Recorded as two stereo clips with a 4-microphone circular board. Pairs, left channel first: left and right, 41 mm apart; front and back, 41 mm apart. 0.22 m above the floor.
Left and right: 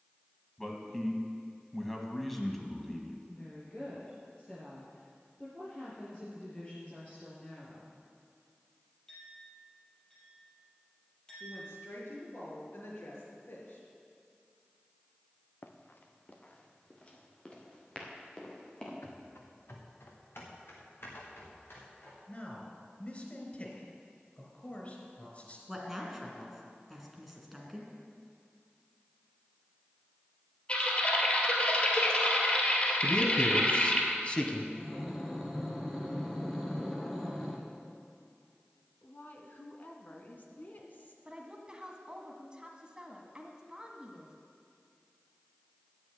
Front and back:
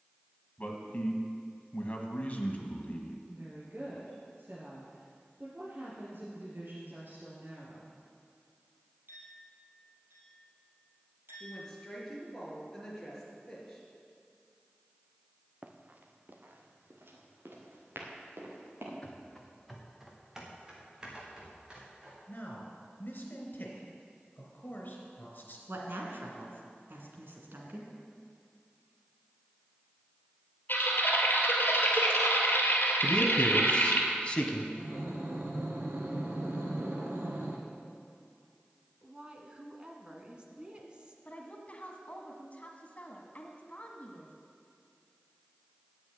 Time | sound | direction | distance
0.6 | a man speaking | 10° left | 1.7 m
3.3 | a woman speaking | 155° left | 3.5 m
9.1 | a clink | 165° left | 4 m
11.4 | a woman speaking | 80° left | 4 m
15.6 | running footsteps | 125° left | 1.3 m
19.0 | running footsteps | 70° left | 1.7 m
22.3 | a man speaking | 40° left | 3 m
25.7 | a woman speaking | straight behind | 2.5 m
30.7 | typing on a keyboard | 35° left | 2.5 m
33.0 | a man speaking | 50° left | 1.3 m
34.8 | breathing | 165° left | 2 m
39.0 | a woman speaking | 120° left | 1.7 m
41.2 | a woman speaking | 30° right | 1.6 m